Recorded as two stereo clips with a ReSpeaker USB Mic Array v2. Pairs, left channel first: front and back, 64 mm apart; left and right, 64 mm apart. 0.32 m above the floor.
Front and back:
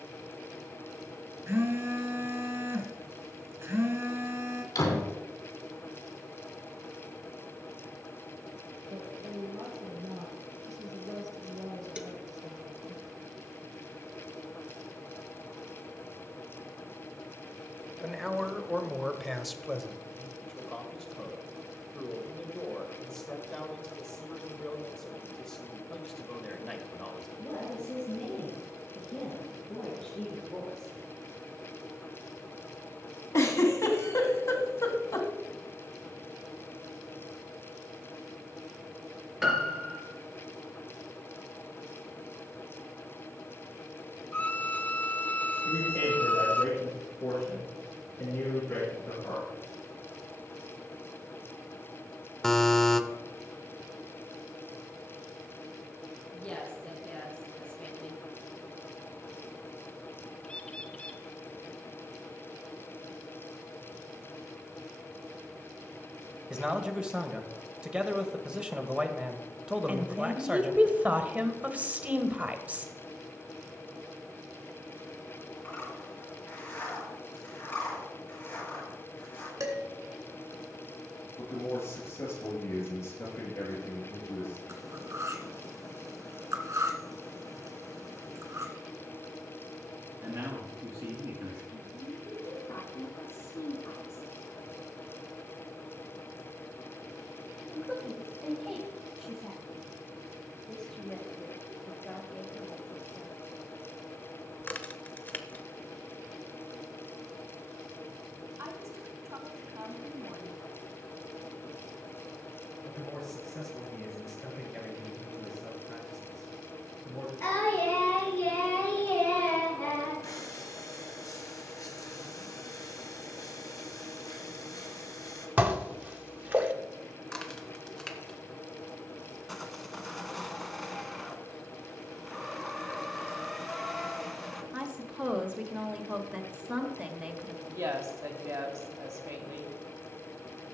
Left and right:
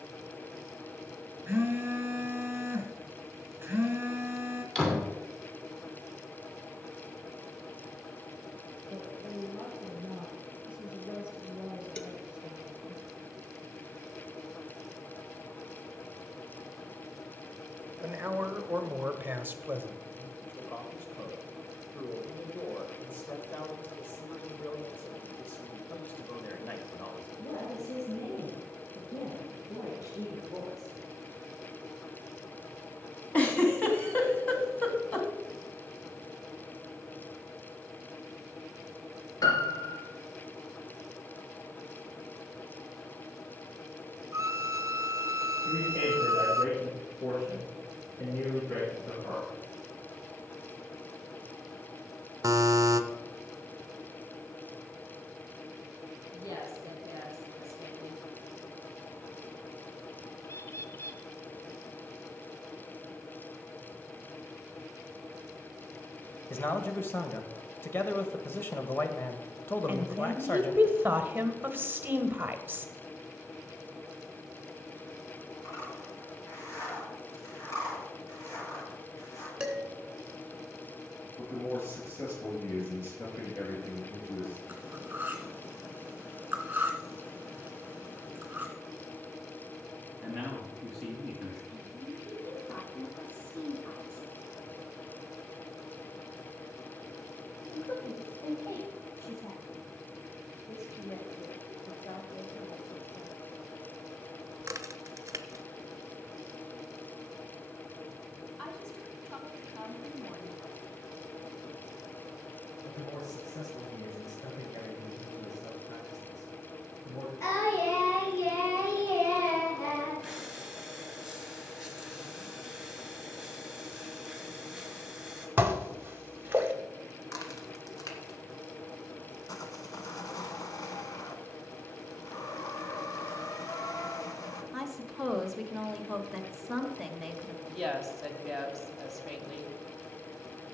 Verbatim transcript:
An hour or more passed pleasantly. He took off his coat, threw open the door, and stepped out into the simmering brilliance of the sea. I used to go there at night when all was at What is his name? Again, boyish, eager voice. He retained her vibrations of fortune and nearly wrecked her heart. Yes, it has, Miss Haley. His knowledge of Usanga, together with the position of the white man, told him and the black sergeant he bethought him of steam pipes. But the more successful he is in stuffing everything into his And now, you see, Ethan. Cookies and cake, she said. This she meant to, but God gave her what she said. I just took the trouble to come in the morning. But the more successful he is in stuffing everything into his self-practices, the more... Oh yeah, yeah, yeah! I suppose we can only hope that something may put... Yes, said Gibbs, as faintly.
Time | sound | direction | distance
1.5 | a phone buzzing | 145° right | 1.7 m
4.8 | a door slam | 10° left | 2.5 m
8.9 | a woman speaking | 165° right | 4.5 m
11.9 | a man speaking | 135° left | 1.1 m
18.0 | a man speaking | 90° right | 0.9 m
20.4 | a man speaking | 75° left | 1.5 m
25.9 | a man speaking | 75° left | 1.4 m
27.4 | a woman speaking | 70° left | 5 m
33.3 | a giggle | 25° left | 1.8 m
39.4 | a piano | 95° left | 2.5 m
44.3 | a violin | 60° right | 0.5 m
45.6 | a man speaking | 45° left | 5.5 m
52.4 | a buzzer | 85° right | 0.7 m
56.3 | a woman speaking | 70° left | 3 m
60.4 | a bird | 70° left | 0.6 m
66.5 | a man speaking | 115° left | 1.3 m
69.9 | a woman speaking | 125° right | 1.2 m
75.6 | a zipper | 50° left | 6.5 m
79.6 | dishes clattering | 170° right | 2.5 m
81.3 | a man speaking | 45° left | 5.5 m
84.7 | cutlery clinking | 150° right | 2 m
90.2 | a man speaking | 165° left | 2 m
91.7 | a woman speaking | 30° left | 3.5 m
97.7 | a woman speaking | 100° left | 1.7 m
100.7 | a woman speaking | 75° left | 1.6 m
104.6 | a crack | 60° right | 0.7 m
108.6 | a woman speaking | 160° left | 2.5 m
112.8 | a man speaking | 85° left | 4.5 m
117.4 | singing | 50° left | 5 m
120.2 | breathing | 5° right | 2.5 m
125.6 | dishes clattering | 135° right | 0.9 m
127.3 | a crack | 80° left | 1.6 m
129.5 | sawing | 90° left | 1.2 m
134.7 | a woman speaking | 170° right | 1.1 m
137.7 | a woman speaking | straight behind | 1.9 m